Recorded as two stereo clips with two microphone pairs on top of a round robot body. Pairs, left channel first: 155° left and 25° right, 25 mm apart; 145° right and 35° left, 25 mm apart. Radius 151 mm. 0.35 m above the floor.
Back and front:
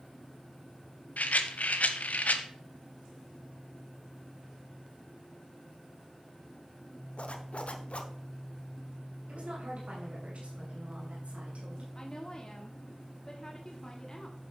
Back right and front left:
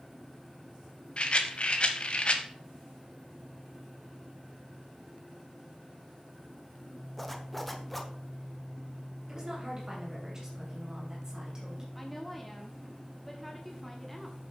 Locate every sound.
1.2 s a rattle: 170° left, 0.6 m
7.2 s a zipper: 140° left, 1.1 m
9.3 s a woman speaking: 30° right, 3 m
11.9 s a woman speaking: 155° left, 1.6 m